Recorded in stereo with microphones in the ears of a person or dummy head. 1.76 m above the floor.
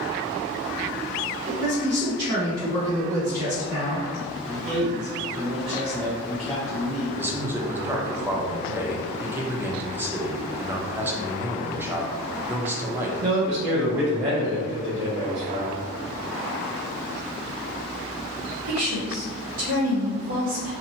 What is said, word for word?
Listen, you're so charming to work in the woods, Chestertown. Eight, the little chestnut and Captain Lee. As soon as it was dark to follow the trail, he came again to the city, not passing the name of the shop. Noticed the light. No, it was near the Wicked Men that the dead man was found. Pictures turning false.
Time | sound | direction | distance
1.5 | a man speaking | 60° right (ahead or behind) | 1.9 m
4.5 | a man speaking | centre (ahead or behind) | 0.6 m
7.2 | a man speaking | 15° right (ahead or behind) | 0.5 m
13.2 | a man speaking | 60° right (ahead or behind) | 0.8 m
18.7 | a woman speaking | 80° right | 1.3 m